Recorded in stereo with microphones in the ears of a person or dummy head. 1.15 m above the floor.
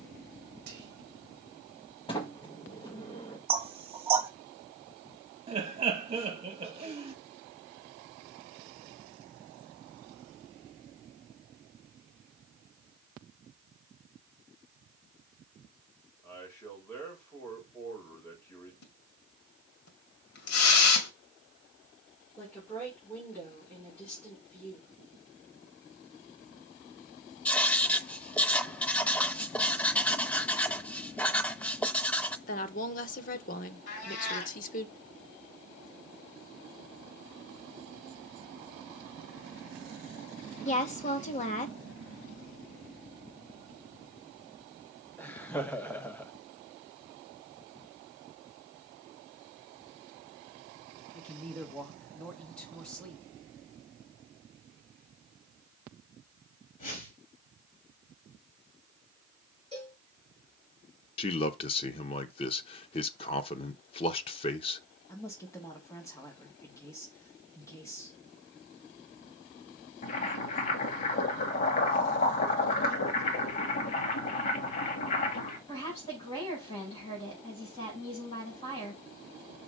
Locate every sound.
0.7 s whispering: 40° right (ahead or behind), 1.2 m
2.1 s a sliding door: 25° left (ahead or behind), 1.7 m
3.5 s knocking: 25° right (ahead or behind), 1.5 m
5.5 s laughter: 30° right (ahead or behind), 1.6 m
16.2 s a man speaking: 15° left (ahead or behind), 5 m
18.8 s a splash: 90° left, 1.9 m
22.4 s a woman speaking: 10° left (ahead or behind), 4 m
27.4 s writing: 5° left (ahead or behind), 0.5 m
32.5 s a woman speaking: 45° left (ahead or behind), 0.8 m
33.9 s a cat meowing: 55° left (ahead or behind), 2 m
40.6 s a woman speaking: 35° left (ahead or behind), 1.0 m
45.2 s laughter: 10° left (ahead or behind), 1.0 m
51.1 s a man speaking: 5° left (ahead or behind), 1.5 m
56.8 s a whoosh: 45° left (ahead or behind), 3.5 m
59.7 s a cowbell: 25° left (ahead or behind), 4 m
61.2 s a man speaking: 35° left (ahead or behind), 0.7 m
65.1 s a woman speaking: 15° left (ahead or behind), 1.9 m
70.0 s boiling: 40° left (ahead or behind), 1.6 m
75.7 s a woman speaking: 25° left (ahead or behind), 5 m